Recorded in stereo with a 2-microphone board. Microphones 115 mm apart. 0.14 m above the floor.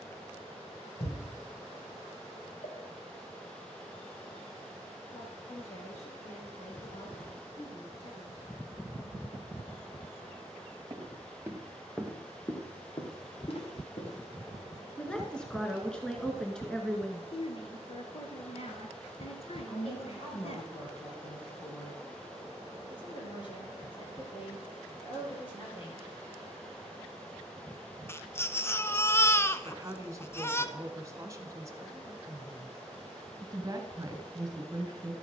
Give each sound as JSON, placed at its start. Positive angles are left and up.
{"t": 1.0, "sound": "a thud", "side_deg": 60, "distance_m": 5.5}
{"t": 2.6, "sound": "a pop", "side_deg": 75, "distance_m": 5.5}
{"t": 5.1, "sound": "a woman speaking", "side_deg": 65, "distance_m": 6.5}
{"t": 10.9, "sound": "footsteps", "side_deg": -35, "distance_m": 2.5}
{"t": 15.0, "sound": "a woman speaking", "side_deg": 10, "distance_m": 1.5}
{"t": 17.3, "sound": "a woman speaking", "side_deg": 55, "distance_m": 1.9}
{"t": 19.7, "sound": "a woman speaking", "side_deg": 55, "distance_m": 3.0}
{"t": 22.9, "sound": "a woman speaking", "side_deg": 45, "distance_m": 4.0}
{"t": 28.1, "sound": "a baby crying", "side_deg": 20, "distance_m": 0.6}
{"t": 29.6, "sound": "a woman speaking", "side_deg": -25, "distance_m": 1.3}
{"t": 33.4, "sound": "a woman speaking", "side_deg": -30, "distance_m": 1.9}